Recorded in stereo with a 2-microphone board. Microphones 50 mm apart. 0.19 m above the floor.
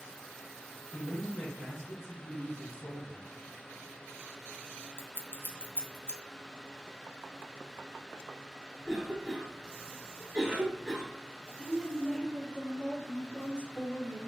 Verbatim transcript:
He made them make baskets of leaves and sold them. He is made with the love and done for them.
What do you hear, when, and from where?
0.9 s a man speaking: 40° left (ahead or behind), 1.9 m
5.0 s scissors: 50° left (ahead or behind), 0.5 m
8.8 s a cough: 15° right (ahead or behind), 1.1 m
11.6 s a woman speaking: 20° right (ahead or behind), 1.1 m